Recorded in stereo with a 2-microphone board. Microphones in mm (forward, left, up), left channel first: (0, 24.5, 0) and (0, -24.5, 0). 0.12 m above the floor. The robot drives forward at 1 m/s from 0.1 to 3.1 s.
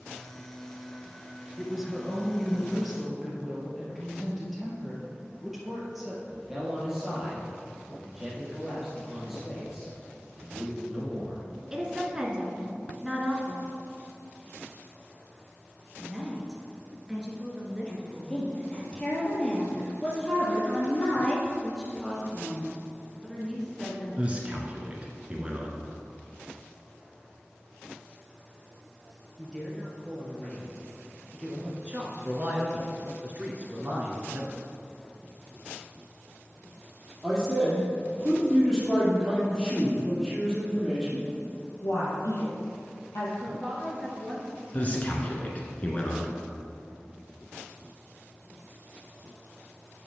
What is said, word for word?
It was her own universal goodwill and contented temper which worked so. Fell on his side and gently collapsed upon his face. He breathed no more. It is sometimes evident, not often. Tonight, and she pulled a little thing that terrible man was harbored on my which caused me. This calculated, he went on. He dared not pull on the reins. He gave him a shot to Leviathan. The streets were lined with them. I said, couldn't you describe the kind of shoe from sheer's information? Why, as the father had once... This calculated, he went on.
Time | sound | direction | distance
1.6 | a woman speaking | 5° right (ahead or behind) | 1.2 m
6.3 | a man speaking | 10° right (ahead or behind) | 3 m
11.7 | a woman speaking | 15° right (ahead or behind) | 1.2 m
16.0 | a woman speaking | 10° right (ahead or behind) | 2.0 m
17.9 | a woman speaking | 20° left (ahead or behind) | 2.5 m
21.6 | a woman speaking | centre (ahead or behind) | 1.7 m
24.2 | a man speaking | 25° right (ahead or behind) | 1.3 m
29.4 | a man speaking | 15° left (ahead or behind) | 2.5 m
31.8 | a man speaking | 30° right (ahead or behind) | 1.4 m
37.2 | a man speaking | 5° left (ahead or behind) | 2 m
41.8 | a woman speaking | 65° left (ahead or behind) | 3 m
43.4 | a woman speaking | 10° left (ahead or behind) | 2.0 m
44.7 | a man speaking | 30° left (ahead or behind) | 1.5 m